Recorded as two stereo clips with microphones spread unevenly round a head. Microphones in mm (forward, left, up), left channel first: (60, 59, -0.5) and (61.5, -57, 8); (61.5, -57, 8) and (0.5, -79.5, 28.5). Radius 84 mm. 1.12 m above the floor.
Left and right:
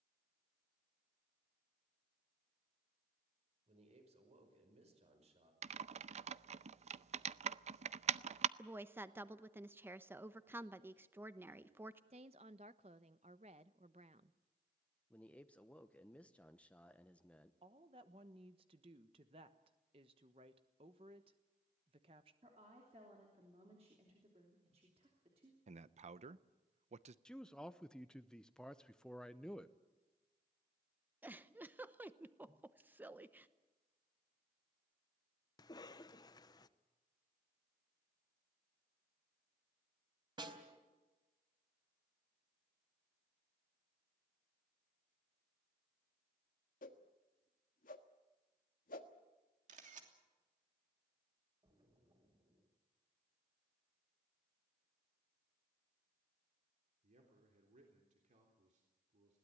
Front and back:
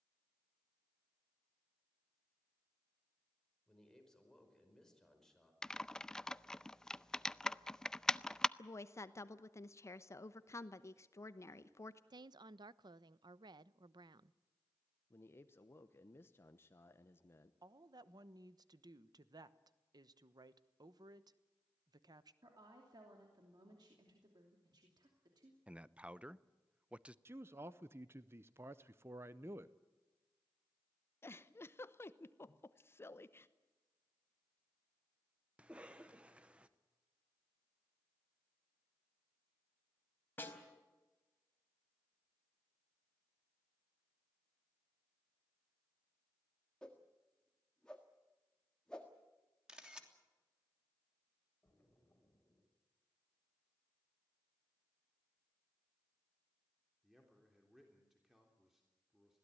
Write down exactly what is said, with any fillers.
When the apes awoke and missed John's shot. The boy sat doubled within his chair, so overcome by the extraordinary fortune. Stains on dark clothing are red or brown. When the apes awoke and missed John's shot and his men. All that one needs to do to that is to write over it the caption. Her eye fell on it the moment she entered the room, and she took the tooth. And that powder? What does... She was off with you to these parts before I knew it. I know, silly. The emperor had written to Count Bruce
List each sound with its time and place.
3.7 s a man speaking: 60° right, 5.5 m
5.6 s typing on a keyboard: 65° right, 0.5 m
8.6 s a woman speaking: 15° right, 0.9 m
12.1 s a woman speaking: 145° right, 0.6 m
15.1 s a man speaking: 20° left, 0.9 m
17.6 s a woman speaking: 140° right, 1.1 m
22.4 s a woman speaking: 150° right, 3 m
25.7 s a man speaking: 80° right, 0.8 m
27.2 s a man speaking: 160° left, 0.7 m
31.2 s a giggle: 15° right, 0.9 m
35.6 s a cough: 115° left, 0.8 m
40.4 s a snare drum: 40° right, 4 m
46.8 s a whoosh: 105° left, 1.4 m
49.7 s a camera shutter: 80° right, 3 m
51.6 s a splash: 40° right, 6.5 m
57.0 s a man speaking: 75° right, 3.5 m